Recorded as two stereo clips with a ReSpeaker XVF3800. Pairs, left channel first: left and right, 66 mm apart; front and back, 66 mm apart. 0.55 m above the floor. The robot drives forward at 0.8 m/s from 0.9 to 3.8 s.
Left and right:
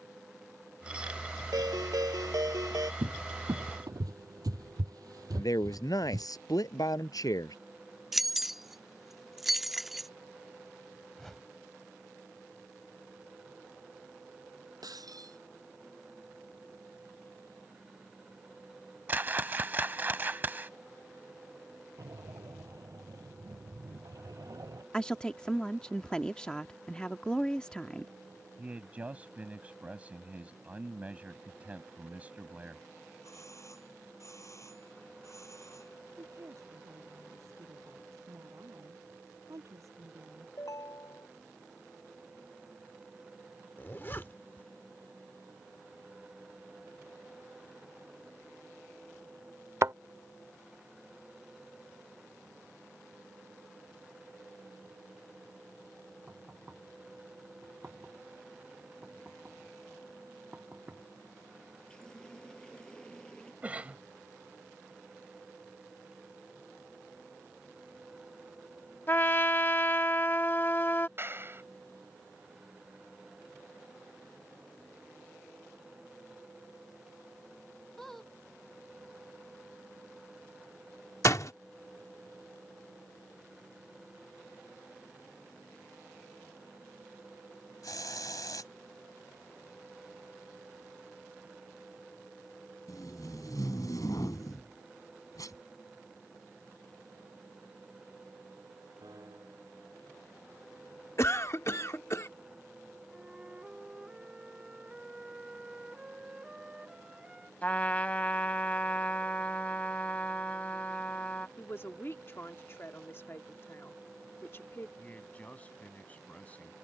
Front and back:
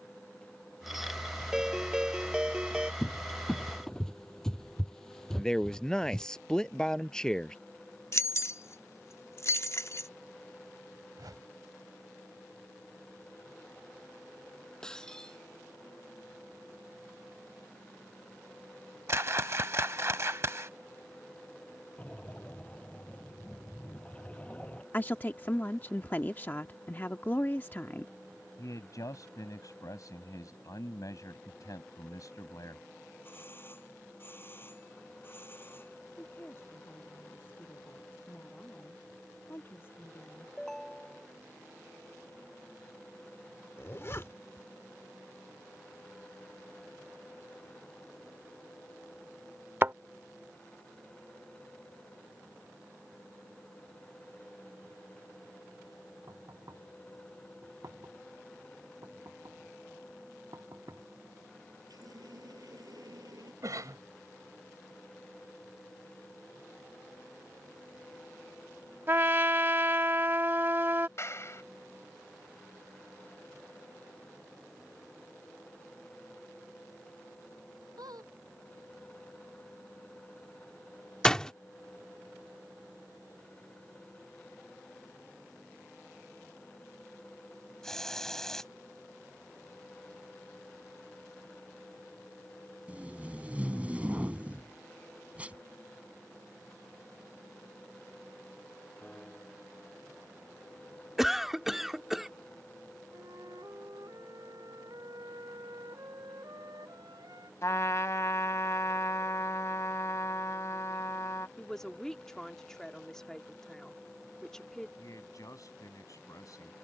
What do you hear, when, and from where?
1.5 s a ringtone: 100° right; by 2.9 s 105° right
3.0 s a cupboard door: 75° right; by 6.3 s 80° right
5.3 s a man speaking: 80° left
8.1 s keys jangling: 5° right
11.2 s a whoosh: 175° left
14.8 s breaking glass: 80° right
19.1 s a whoosh: 140° right
22.0 s breathing: 70° right
24.9 s a woman speaking: 25° left
28.6 s a man speaking: 20° right
33.2 s a doorbell: 55° left
36.2 s a woman speaking: 55° right
40.6 s a ringtone: 85° left
43.8 s a zipper: 40° left
49.8 s a thud: 125° right
56.3 s knocking: 150° right
61.9 s a running tap: 170° left
63.6 s a cough: 155° right
69.1 s a trumpet: 135° left
71.2 s a clap: 40° right
78.0 s a squeak: 175° left
81.2 s a door slam: 75° left
87.8 s a hiss: 85° left
92.9 s tape being pulled: 110° left
99.0 s a piano: 70° right
101.2 s a cough: 95° left
103.1 s a flute: 165° right
107.6 s a trumpet: 25° left
111.6 s a man speaking: 75° left
115.0 s a man speaking: 25° left